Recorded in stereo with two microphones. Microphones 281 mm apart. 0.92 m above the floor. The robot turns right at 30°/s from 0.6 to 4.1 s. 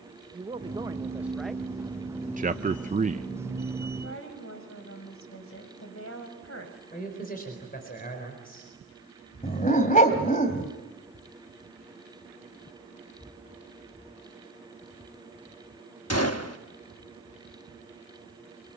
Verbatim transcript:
You will be going with us, right? Chapter three. Are you a physician, Professor Aronnax?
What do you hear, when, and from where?
0.3 s a man speaking: 25° right, 0.9 m; by 1.6 s 5° left, 0.9 m
2.4 s a man speaking: 30° right (ahead or behind), 0.6 m; by 3.3 s 25° right (ahead or behind), 0.6 m
4.0 s a woman speaking: 55° left (ahead or behind), 4.5 m
6.9 s a man speaking: 30° left (ahead or behind), 4 m
9.4 s a dog barking: 30° left (ahead or behind), 2 m
16.1 s a gunshot: 60° left (ahead or behind), 1.1 m